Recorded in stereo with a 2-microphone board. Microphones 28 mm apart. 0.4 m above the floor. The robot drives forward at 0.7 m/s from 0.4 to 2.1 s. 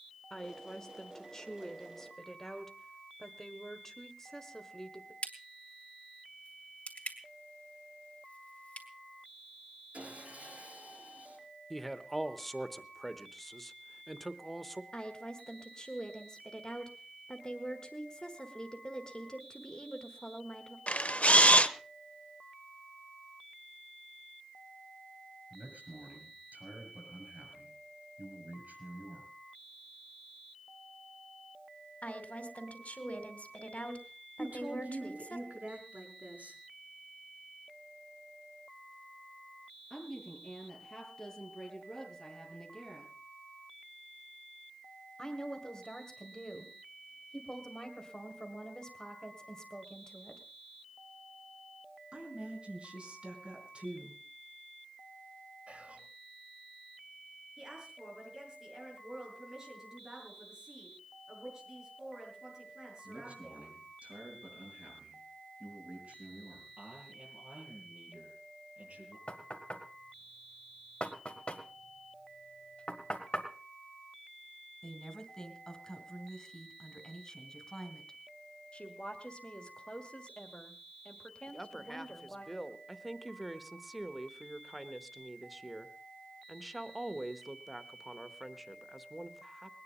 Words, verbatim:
I advised them to chew it and spit it out, but they were too excessively dep- He had all sorts of prejudices and took all sorts. I advised them to chew it and spit it out, but they were too excessively debilitated to be able to follow my advice. The next morning, tired but unhappy, he will reach New York. I advised them to chew it and spit it out, but Who they told were you too that excessive. You could act like this. I'm giving Anne that half dozen braided rugs I have in the garret. I know what those darts can do. He pulled a microphone from one of his pockets and spoke into it. I imagine she's stuck up too. He asked for, but against the errant world, permission to do battle for the seed, of which these four and twenty plants surround. Next morning, tired but unhappy, he will reach New York. I am Iron Leader, and should. They never think of covering the feet under any change of climate. She watches me as close as ever and pretends the upper to half wonder of his why. Bill. I thank you very sincerely for your kindness to me this year, and shall always look back upon our friendship as one of the happiest.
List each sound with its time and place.
0.3 s a woman speaking: 20° left (ahead or behind), 1.0 m; by 5.1 s 15° left (ahead or behind), 1.3 m
5.2 s a crack: 55° left (ahead or behind), 2.5 m
9.9 s sawing: 60° right (ahead or behind), 7.5 m
11.7 s a man speaking: 5° left (ahead or behind), 0.8 m
14.9 s a woman speaking: 25° left (ahead or behind), 1.4 m
20.9 s a camera shutter: 55° left (ahead or behind), 0.6 m
25.5 s a man speaking: 80° right, 6 m
32.0 s a woman speaking: 65° left (ahead or behind), 2.5 m
34.4 s a woman speaking: 75° right (ahead or behind), 4.5 m
39.9 s a woman speaking: 15° left (ahead or behind), 6 m
45.2 s a woman speaking: 25° left (ahead or behind), 1.8 m
52.1 s a woman speaking: 45° right (ahead or behind), 4.5 m
55.7 s whispering: 55° right (ahead or behind), 1.7 m
57.6 s a woman speaking: 25° right (ahead or behind), 6.5 m
63.0 s a man speaking: 55° right (ahead or behind), 7.5 m
66.8 s a man speaking: 50° right (ahead or behind), 7.5 m
69.3 s knocking: 45° left (ahead or behind), 1.7 m
74.8 s a woman speaking: 25° left (ahead or behind), 1.5 m
78.7 s a woman speaking: 40° left (ahead or behind), 1.5 m
81.5 s a man speaking: 5° left (ahead or behind), 0.9 m
82.9 s a woman speaking: centre (ahead or behind), 0.9 m